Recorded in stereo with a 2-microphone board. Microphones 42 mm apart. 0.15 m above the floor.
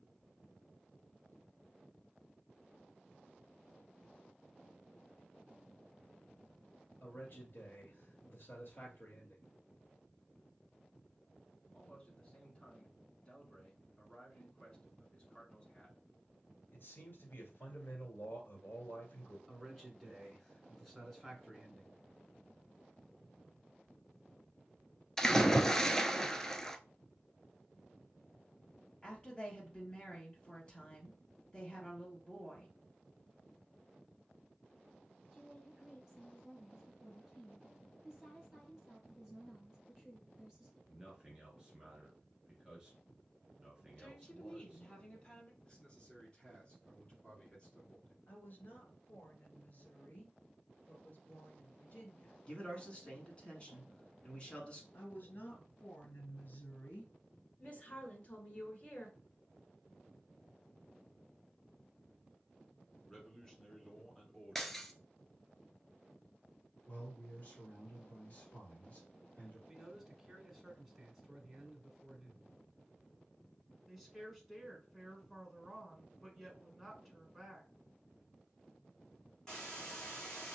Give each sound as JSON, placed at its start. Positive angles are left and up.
{"t": 7.0, "sound": "a man speaking", "side_deg": 45, "distance_m": 1.9}
{"t": 11.7, "sound": "a man speaking", "side_deg": 20, "distance_m": 1.7}
{"t": 16.7, "sound": "a man speaking", "side_deg": 60, "distance_m": 1.9}
{"t": 19.5, "sound": "a man speaking", "side_deg": 5, "distance_m": 1.8}
{"t": 25.2, "sound": "a splash", "side_deg": 10, "distance_m": 0.5}
{"t": 29.0, "sound": "a woman speaking", "side_deg": 20, "distance_m": 3.5}
{"t": 35.3, "sound": "a woman speaking", "side_deg": -15, "distance_m": 3.0}
{"t": 40.9, "sound": "a man speaking", "side_deg": -20, "distance_m": 2.0}
{"t": 44.0, "sound": "a woman speaking", "side_deg": 20, "distance_m": 3.5}
{"t": 45.6, "sound": "a man speaking", "side_deg": 20, "distance_m": 3.0}
{"t": 48.3, "sound": "a woman speaking", "side_deg": 40, "distance_m": 2.0}
{"t": 52.5, "sound": "a man speaking", "side_deg": 25, "distance_m": 1.7}
{"t": 54.9, "sound": "a woman speaking", "side_deg": 50, "distance_m": 2.0}
{"t": 57.6, "sound": "a woman speaking", "side_deg": 35, "distance_m": 2.5}
{"t": 63.1, "sound": "a man speaking", "side_deg": 10, "distance_m": 1.5}
{"t": 64.5, "sound": "breaking glass", "side_deg": 5, "distance_m": 0.7}
{"t": 66.9, "sound": "a man speaking", "side_deg": 25, "distance_m": 2.5}
{"t": 69.7, "sound": "a man speaking", "side_deg": 0, "distance_m": 1.0}
{"t": 73.9, "sound": "a woman speaking", "side_deg": 0, "distance_m": 1.7}
{"t": 79.5, "sound": "a hiss", "side_deg": 15, "distance_m": 1.6}